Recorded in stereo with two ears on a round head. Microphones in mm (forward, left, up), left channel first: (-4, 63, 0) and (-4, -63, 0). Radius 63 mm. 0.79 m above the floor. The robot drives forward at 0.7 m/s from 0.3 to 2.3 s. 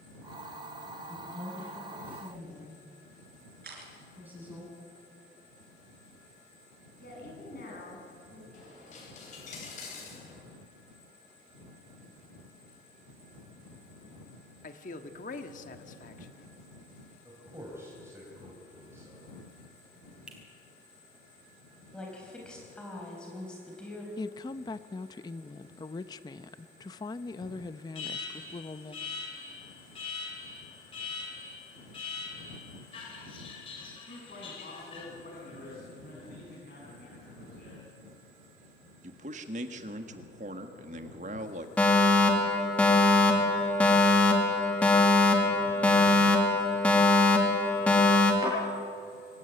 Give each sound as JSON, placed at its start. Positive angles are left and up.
{"t": 1.1, "sound": "a woman speaking", "side_deg": -15, "distance_m": 8.5}
{"t": 3.6, "sound": "a camera shutter", "side_deg": -70, "distance_m": 5.0}
{"t": 7.0, "sound": "a woman speaking", "side_deg": 75, "distance_m": 8.0}
{"t": 8.5, "sound": "a dropped coin", "side_deg": 60, "distance_m": 8.5}
{"t": 14.6, "sound": "a man speaking", "side_deg": 60, "distance_m": 1.5}
{"t": 17.2, "sound": "a man speaking", "side_deg": -20, "distance_m": 4.0}
{"t": 20.3, "sound": "a finger snap", "side_deg": -5, "distance_m": 4.5}
{"t": 21.9, "sound": "a woman speaking", "side_deg": 5, "distance_m": 4.0}
{"t": 24.2, "sound": "a woman speaking", "side_deg": 25, "distance_m": 0.6}
{"t": 27.9, "sound": "an alarm", "side_deg": 40, "distance_m": 5.0}
{"t": 34.1, "sound": "a man speaking", "side_deg": 75, "distance_m": 6.5}
{"t": 39.0, "sound": "a man speaking", "side_deg": -55, "distance_m": 1.6}
{"t": 41.8, "sound": "a fire alarm", "side_deg": 10, "distance_m": 2.5}
{"t": 48.4, "sound": "a thud", "side_deg": -25, "distance_m": 8.0}